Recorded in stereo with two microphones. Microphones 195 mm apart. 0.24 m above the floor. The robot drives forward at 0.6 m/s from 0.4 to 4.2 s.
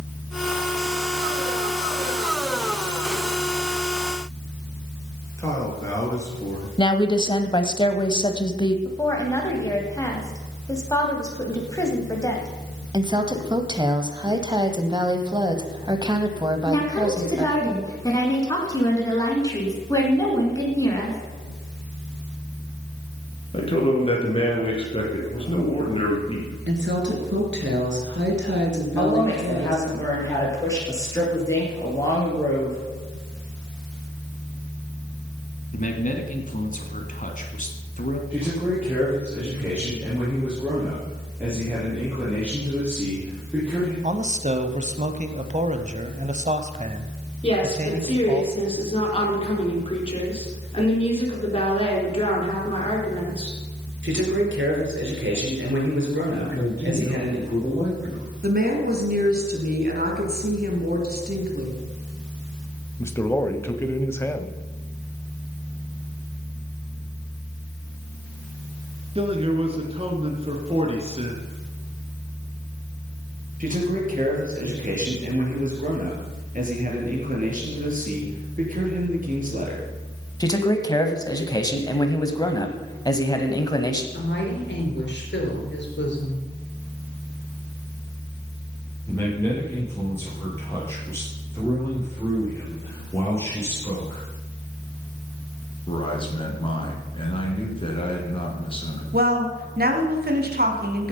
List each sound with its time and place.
5.4 s a man speaking: 15° left (ahead or behind), 3 m
6.8 s a woman speaking: 25° left (ahead or behind), 1.0 m
8.8 s a woman speaking: 15° left (ahead or behind), 1.7 m
12.9 s a woman speaking: 20° right (ahead or behind), 1.2 m
16.7 s a woman speaking: 20° left (ahead or behind), 3 m
23.5 s a man speaking: 30° left (ahead or behind), 3.5 m
26.7 s a woman speaking: 70° right (ahead or behind), 3 m
29.0 s a woman speaking: 15° left (ahead or behind), 4 m
35.7 s a man speaking: 40° left (ahead or behind), 2 m
38.3 s a man speaking: 5° right (ahead or behind), 5.5 m
44.0 s a man speaking: 40° right (ahead or behind), 1.1 m
47.4 s a woman speaking: 30° left (ahead or behind), 4 m
54.0 s a man speaking: 75° right (ahead or behind), 4.5 m
56.4 s a man speaking: 10° left (ahead or behind), 5.5 m
58.4 s a woman speaking: 50° right (ahead or behind), 2.5 m
63.0 s a man speaking: 15° left (ahead or behind), 1.0 m
69.2 s a man speaking: 30° right (ahead or behind), 2.5 m
73.6 s a man speaking: 45° right (ahead or behind), 4 m
80.4 s a man speaking: 20° left (ahead or behind), 1.5 m
84.1 s a woman speaking: 65° left (ahead or behind), 4 m
89.1 s a man speaking: 15° left (ahead or behind), 6 m
95.9 s a man speaking: 25° left (ahead or behind), 3 m
99.1 s a woman speaking: 50° right (ahead or behind), 2 m